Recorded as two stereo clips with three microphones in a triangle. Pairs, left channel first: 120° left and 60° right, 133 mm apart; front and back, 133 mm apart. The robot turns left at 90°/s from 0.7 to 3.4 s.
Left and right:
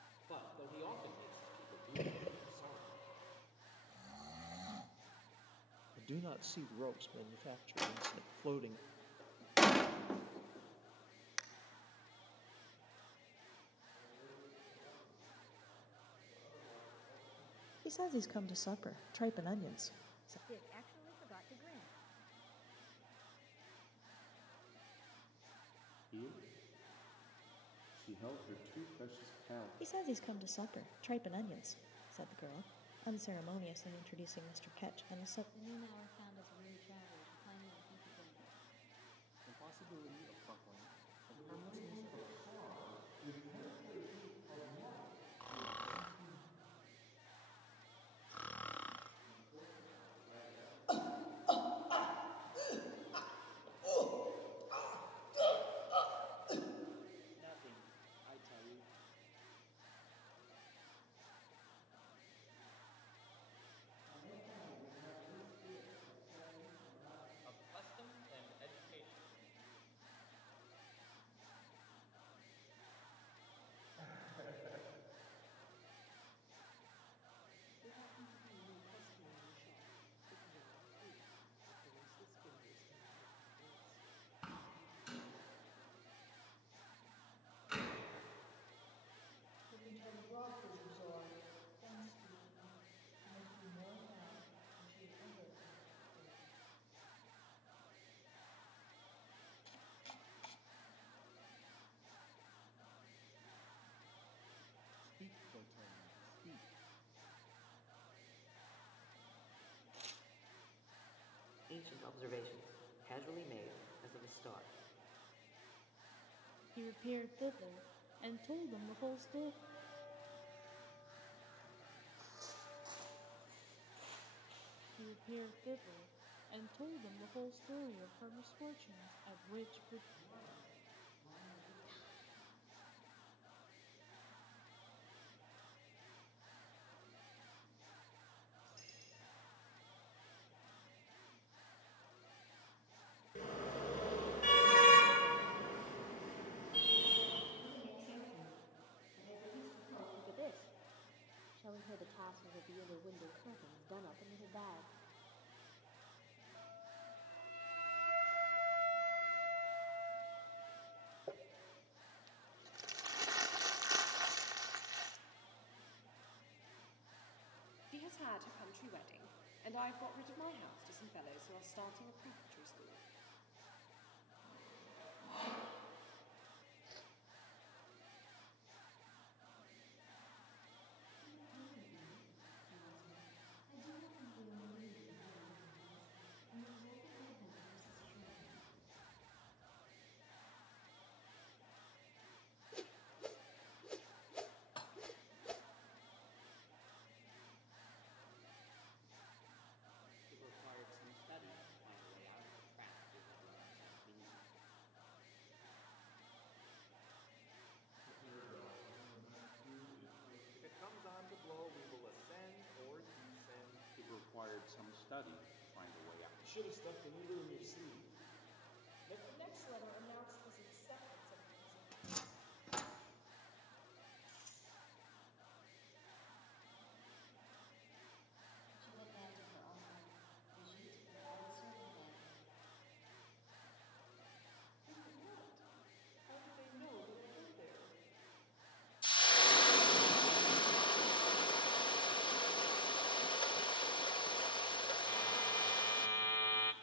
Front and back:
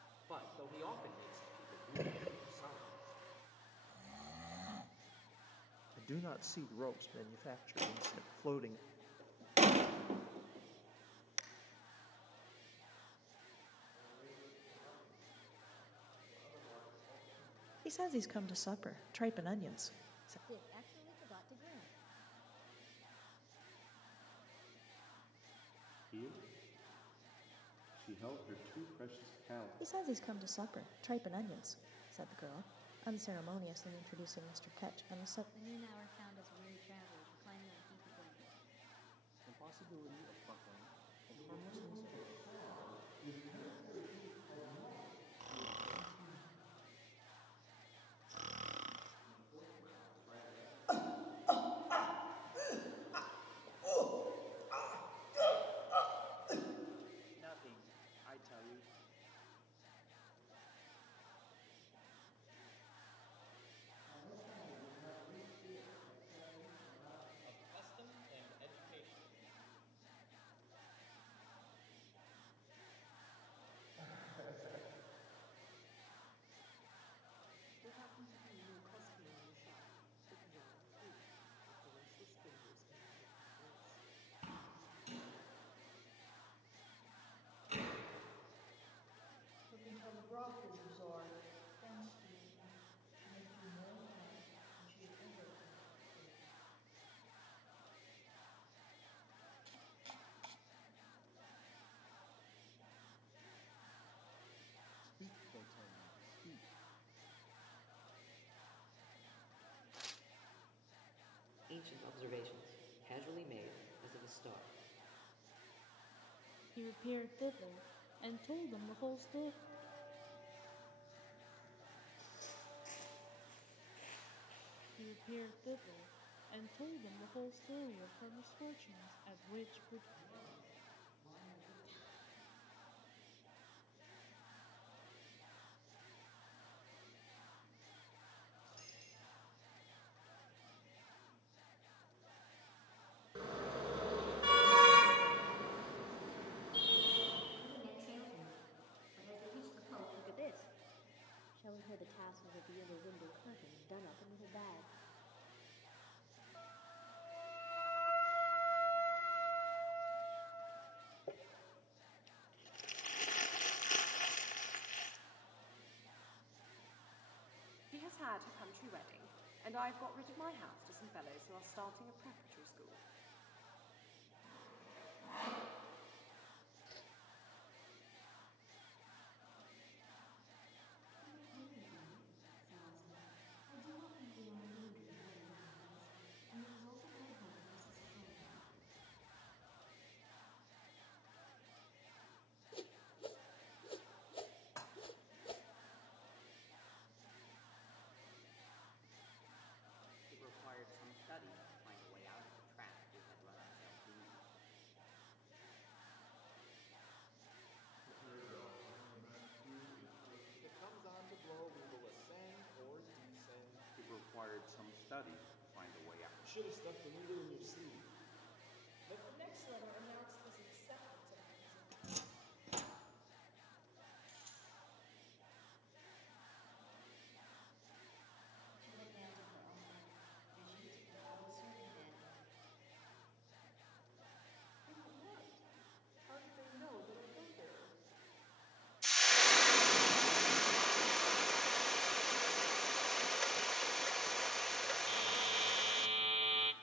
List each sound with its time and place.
0.3 s a man speaking: 105° left, 2.5 m; by 3.0 s 100° right, 2.5 m
1.9 s a gunshot: 120° left, 0.9 m; by 2.4 s 80° left, 0.9 m
3.9 s snoring: 110° right, 0.7 m
6.0 s a man speaking: 60° right, 0.6 m
7.8 s a door slam: 150° right, 0.8 m
13.9 s a man speaking: 80° left, 5 m
17.9 s a woman speaking: 90° left, 0.6 m
20.5 s a woman speaking: straight behind, 0.9 m
26.1 s a man speaking: 75° left, 1.5 m
29.8 s a woman speaking: 125° left, 0.7 m
35.5 s a woman speaking: 80° left, 1.1 m
39.5 s a man speaking: 125° right, 1.3 m
41.3 s a man speaking: 5° right, 5 m
45.4 s snoring: 165° right, 0.7 m
49.2 s a man speaking: 55° right, 9 m
50.9 s a shout: 70° left, 3.5 m
57.4 s a woman speaking: 85° right, 1.4 m
64.1 s a man speaking: 60° right, 8.5 m
67.5 s a man speaking: 160° right, 3.5 m
74.0 s laughter: 120° right, 4.5 m
77.8 s a woman speaking: 115° left, 2.5 m
84.4 s a door slam: 145° right, 5.5 m
89.7 s a woman speaking: 85° left, 4 m
93.2 s a woman speaking: 5° right, 4 m
99.7 s chopping: 150° left, 1.0 m
105.0 s a man speaking: 50° right, 1.1 m
109.9 s tearing paper: 90° right, 0.6 m
111.7 s a man speaking: 165° right, 2.0 m
116.8 s a woman speaking: 35° right, 0.9 m
119.6 s a bell: 40° left, 6 m
122.2 s footsteps: 10° left, 1.9 m; by 124.9 s 20° right, 5 m
125.0 s a woman speaking: 20° right, 0.8 m
130.1 s a man speaking: 60° left, 8.5 m
131.8 s whispering: 40° left, 8 m
138.7 s a dropped coin: 80° right, 7 m
143.3 s a car horn: 125° left, 6 m
147.5 s a woman speaking: 90° left, 8.5 m
150.2 s a woman speaking: 10° right, 1.2 m
156.6 s a flute: 70° right, 0.8 m
161.3 s crumpling: 5° left, 0.7 m
167.9 s a woman speaking: 105° left, 1.6 m
174.4 s sawing: 75° left, 6 m
176.9 s a whoosh: 25° right, 0.7 m
181.2 s a woman speaking: 110° left, 6 m
187.8 s a bird: 150° right, 3 m
192.7 s a whoosh: 40° left, 0.6 m
194.8 s dishes clattering: 65° left, 0.7 m
200.3 s a man speaking: 70° right, 2.5 m
208.1 s a man speaking: 70° left, 6.5 m
210.5 s a man speaking: 45° left, 2.0 m
214.0 s a man speaking: 70° left, 1.6 m
216.4 s a man speaking: 155° left, 3 m
219.3 s a woman speaking: 160° left, 3.5 m
221.9 s a cupboard door: 160° right, 0.8 m
224.3 s keys jangling: 135° left, 6 m
228.8 s a woman speaking: 170° left, 4.5 m
231.1 s a ringtone: 115° right, 9 m
234.9 s a woman speaking: 115° left, 2.5 m
239.0 s frying: 85° left, 0.9 m
245.1 s a buzzer: straight behind, 0.6 m